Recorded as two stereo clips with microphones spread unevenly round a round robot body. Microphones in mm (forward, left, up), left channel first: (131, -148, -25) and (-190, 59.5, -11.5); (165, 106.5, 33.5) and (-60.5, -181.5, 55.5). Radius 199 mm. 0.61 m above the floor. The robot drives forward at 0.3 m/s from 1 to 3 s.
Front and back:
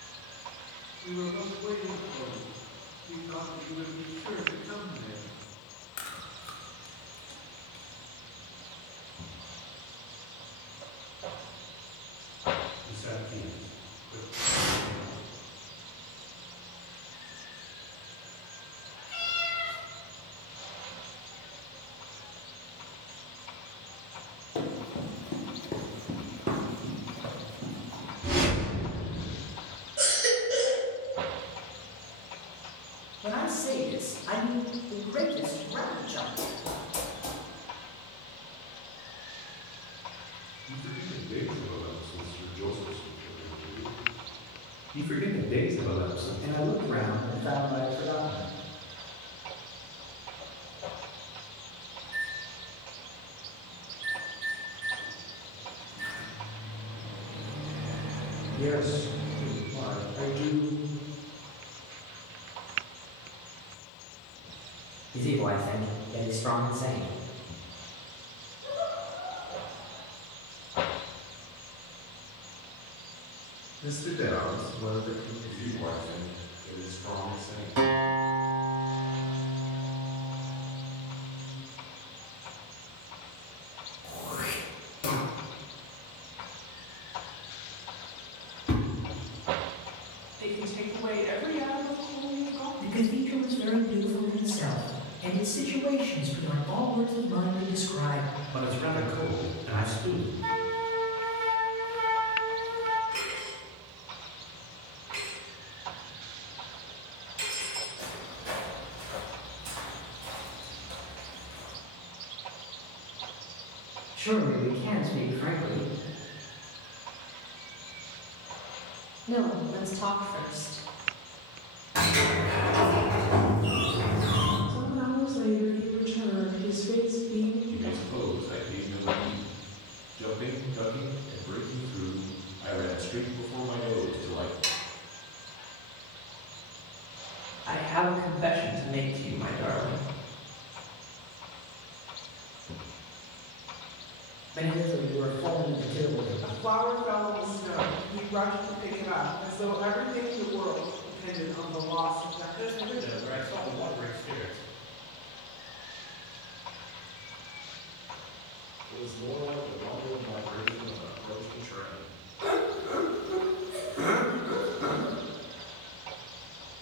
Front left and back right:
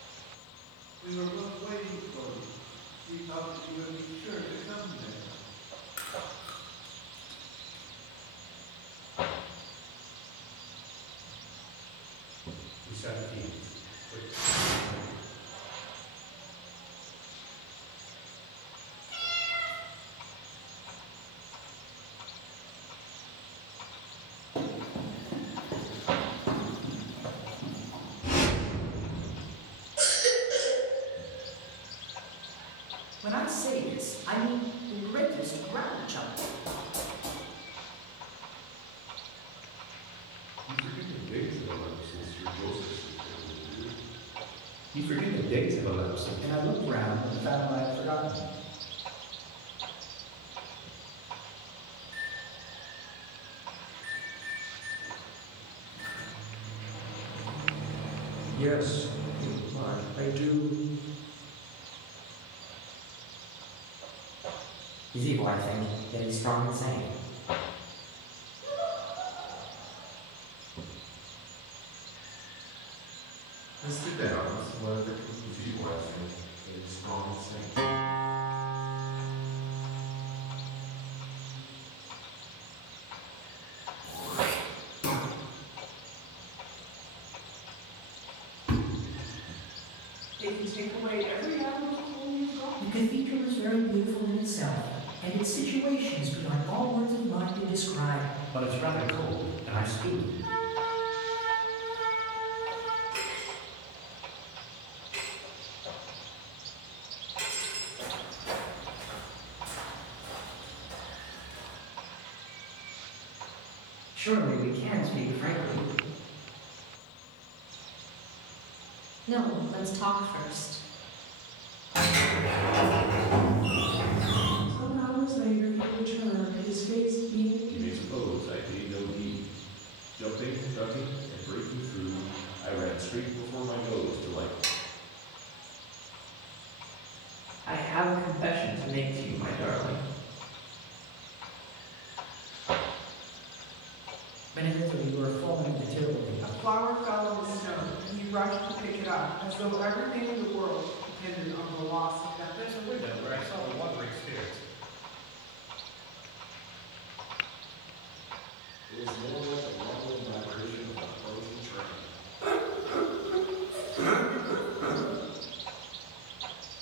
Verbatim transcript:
We were both waiting for you. We thought that you would be sure to come there. The seventeenth. When I say this, I mean the greatest ground jump. You forget the dates of Eleusis, and I looked around and found I had forgotten. Yes, I do. He's evil, I think, yet he's strong and sane. Mister Downs, one of the is evil, I think, yet he's strong and sane. They can take away every hour of the whole year long. The cathedral is very beautiful in itself, and its situation is beyond all words of mine to describe. But it's rather cold, and I ski. Surely we can speak frankly. No, let's talk first. Some hours later, he returned, his face beaming. You may suppose I gave no heed. Jumping, ducking, and breaking through, I ran straight before my nose to light. I have a confession to make to you, my darling. Benedetto, you were falling into terribly. A flower fell on the snow. He rushed to pick it up, as though everything in the world depended on the loss of that. There's a window where I saw the wandering spirit. It is more like the rumbling vibration of a closing train.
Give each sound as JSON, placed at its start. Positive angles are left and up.
{"t": 1.0, "sound": "a man speaking", "azimuth_deg": -35, "distance_m": 1.9}
{"t": 6.0, "sound": "chewing", "azimuth_deg": -10, "distance_m": 0.5}
{"t": 12.8, "sound": "a man speaking", "azimuth_deg": -60, "distance_m": 1.7}
{"t": 14.3, "sound": "dripping", "azimuth_deg": 175, "distance_m": 1.5}
{"t": 19.1, "sound": "a cat meowing", "azimuth_deg": -30, "distance_m": 0.9}
{"t": 24.6, "sound": "running footsteps", "azimuth_deg": -35, "distance_m": 1.2}
{"t": 28.2, "sound": "a whoosh", "azimuth_deg": 95, "distance_m": 0.6}
{"t": 30.0, "sound": "a baby crying", "azimuth_deg": -155, "distance_m": 1.2}
{"t": 33.2, "sound": "a man speaking", "azimuth_deg": -85, "distance_m": 0.8}
{"t": 36.4, "sound": "running footsteps", "azimuth_deg": -110, "distance_m": 0.6}
{"t": 40.7, "sound": "a man speaking", "azimuth_deg": -80, "distance_m": 0.6}
{"t": 44.9, "sound": "a man speaking", "azimuth_deg": -70, "distance_m": 0.7}
{"t": 46.4, "sound": "a man speaking", "azimuth_deg": -145, "distance_m": 0.6}
{"t": 52.0, "sound": "a microwave", "azimuth_deg": 160, "distance_m": 1.5}
{"t": 58.5, "sound": "a woman speaking", "azimuth_deg": -105, "distance_m": 0.7}
{"t": 65.1, "sound": "a man speaking", "azimuth_deg": 10, "distance_m": 0.6}
{"t": 68.6, "sound": "laughter", "azimuth_deg": -170, "distance_m": 1.9}
{"t": 73.8, "sound": "a man speaking", "azimuth_deg": -50, "distance_m": 1.8}
{"t": 75.4, "sound": "a man speaking", "azimuth_deg": -85, "distance_m": 1.6}
{"t": 77.8, "sound": "a guitar", "azimuth_deg": 170, "distance_m": 0.9}
{"t": 84.0, "sound": "throat clearing", "azimuth_deg": 0, "distance_m": 0.6}
{"t": 88.7, "sound": "a thud", "azimuth_deg": -80, "distance_m": 1.1}
{"t": 90.4, "sound": "a woman speaking", "azimuth_deg": 155, "distance_m": 1.2}
{"t": 92.8, "sound": "a man speaking", "azimuth_deg": -25, "distance_m": 1.0}
{"t": 98.5, "sound": "a man speaking", "azimuth_deg": 165, "distance_m": 0.7}
{"t": 100.4, "sound": "a flute", "azimuth_deg": 170, "distance_m": 0.5}
{"t": 103.1, "sound": "cutlery clinking", "azimuth_deg": -145, "distance_m": 1.5}
{"t": 108.0, "sound": "footsteps", "azimuth_deg": 155, "distance_m": 2.0}
{"t": 114.2, "sound": "a man speaking", "azimuth_deg": -160, "distance_m": 1.5}
{"t": 119.3, "sound": "a woman speaking", "azimuth_deg": -110, "distance_m": 0.9}
{"t": 122.0, "sound": "a sliding door", "azimuth_deg": 170, "distance_m": 0.8}
{"t": 124.7, "sound": "a woman speaking", "azimuth_deg": -110, "distance_m": 1.1}
{"t": 127.7, "sound": "a man speaking", "azimuth_deg": 120, "distance_m": 0.7}
{"t": 134.6, "sound": "sawing", "azimuth_deg": -155, "distance_m": 0.9}
{"t": 137.7, "sound": "a woman speaking", "azimuth_deg": 165, "distance_m": 1.4}
{"t": 144.5, "sound": "a man speaking", "azimuth_deg": -115, "distance_m": 0.8}
{"t": 146.4, "sound": "a woman speaking", "azimuth_deg": -100, "distance_m": 1.4}
{"t": 152.6, "sound": "a man speaking", "azimuth_deg": -55, "distance_m": 0.7}
{"t": 158.9, "sound": "a man speaking", "azimuth_deg": -160, "distance_m": 1.3}
{"t": 162.4, "sound": "laughter", "azimuth_deg": 175, "distance_m": 1.2}